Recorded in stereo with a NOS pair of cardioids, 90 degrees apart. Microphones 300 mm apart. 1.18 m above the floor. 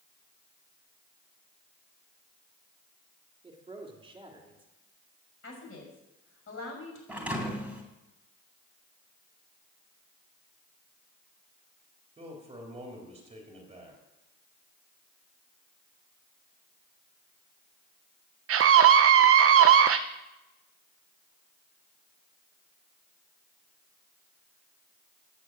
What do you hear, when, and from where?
3.4 s a man speaking: 15° right, 3 m
5.4 s a woman speaking: 45° left, 6 m
7.1 s a thud: 5° right, 2.5 m
12.2 s a man speaking: 20° right, 3.5 m
18.5 s a scream: 50° right, 0.5 m